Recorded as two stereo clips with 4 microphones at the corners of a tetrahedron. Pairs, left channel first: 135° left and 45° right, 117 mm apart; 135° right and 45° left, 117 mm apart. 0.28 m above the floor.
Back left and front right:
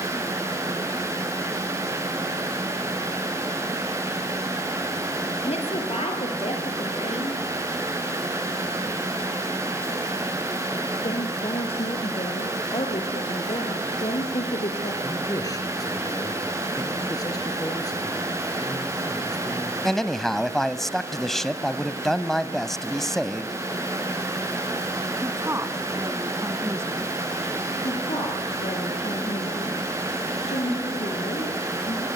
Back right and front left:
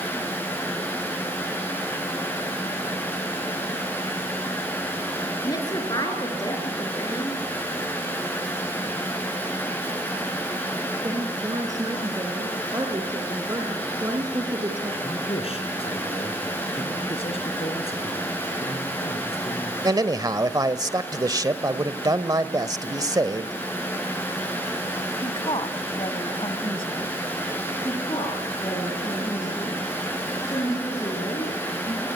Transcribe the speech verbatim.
And it survived the death of the baby. Don't, don't smoke there. Ugly freaking burn. Don't think of the touch. And anyhow, if I had stuck to the ship, I would have done my best to be saved. He coughed when he come easy. He coughed when he come easy.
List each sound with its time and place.
5.4 s a woman speaking: 170° left, 6 m
11.0 s a woman speaking: 105° left, 4 m
15.0 s a man speaking: 165° right, 4 m
19.8 s a man speaking: 50° left, 1.1 m
25.2 s a woman speaking: 105° right, 2 m
27.8 s a woman speaking: 165° left, 7.5 m